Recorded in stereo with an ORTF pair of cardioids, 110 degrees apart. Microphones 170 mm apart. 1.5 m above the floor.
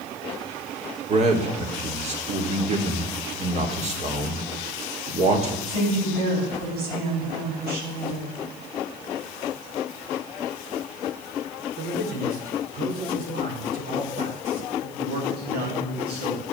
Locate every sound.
1.1 s a man speaking: 40° right, 3.5 m
5.7 s a woman speaking: 70° right, 9.5 m
11.8 s a man speaking: 60° right, 6 m
15.0 s a man speaking: 70° right, 8.5 m